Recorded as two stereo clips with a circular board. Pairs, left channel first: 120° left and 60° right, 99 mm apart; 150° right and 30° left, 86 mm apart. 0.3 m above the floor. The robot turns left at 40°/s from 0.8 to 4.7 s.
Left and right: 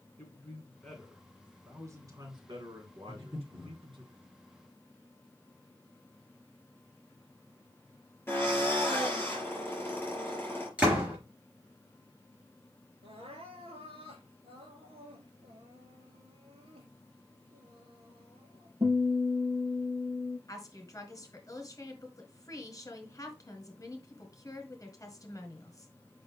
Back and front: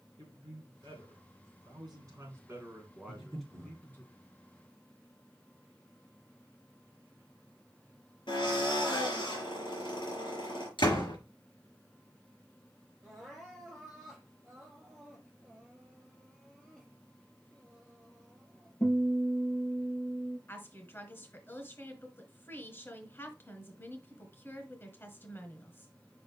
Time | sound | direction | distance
0.2 | a man speaking | 40° left | 2.5 m
3.1 | breathing | 5° right | 3.5 m
8.3 | a drill | 170° right | 4.5 m
10.8 | a door slam | 140° right | 4 m
13.0 | crying | 65° right | 2.5 m
18.8 | a guitar | 100° right | 4 m
20.5 | a woman speaking | 155° left | 1.7 m